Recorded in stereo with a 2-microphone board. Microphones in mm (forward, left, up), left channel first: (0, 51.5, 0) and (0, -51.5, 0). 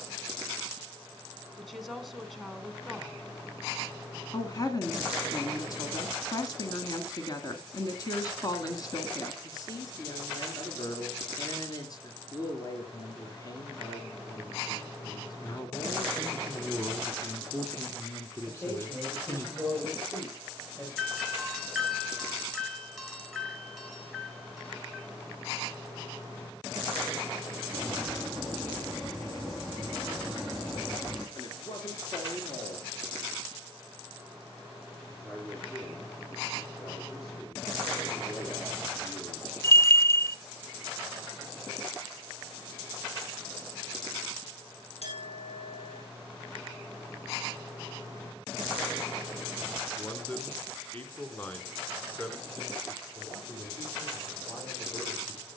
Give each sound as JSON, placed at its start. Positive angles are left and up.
{"t": 1.6, "sound": "a woman speaking", "side_deg": 0, "distance_m": 1.2}
{"t": 4.3, "sound": "a woman speaking", "side_deg": 40, "distance_m": 1.6}
{"t": 9.4, "sound": "a man speaking", "side_deg": 35, "distance_m": 2.5}
{"t": 15.4, "sound": "a man speaking", "side_deg": 25, "distance_m": 1.4}
{"t": 18.5, "sound": "a man speaking", "side_deg": 25, "distance_m": 6.0}
{"t": 21.0, "sound": "a doorbell", "side_deg": 0, "distance_m": 2.5}
{"t": 27.7, "sound": "a hiss", "side_deg": 0, "distance_m": 8.0}
{"t": 31.4, "sound": "a man speaking", "side_deg": 45, "distance_m": 2.5}
{"t": 35.1, "sound": "a man speaking", "side_deg": 5, "distance_m": 8.0}
{"t": 39.6, "sound": "a bell", "side_deg": 25, "distance_m": 0.5}
{"t": 45.0, "sound": "a clink", "side_deg": 80, "distance_m": 5.0}
{"t": 50.0, "sound": "a man speaking", "side_deg": 15, "distance_m": 1.4}
{"t": 53.1, "sound": "a man speaking", "side_deg": 35, "distance_m": 8.0}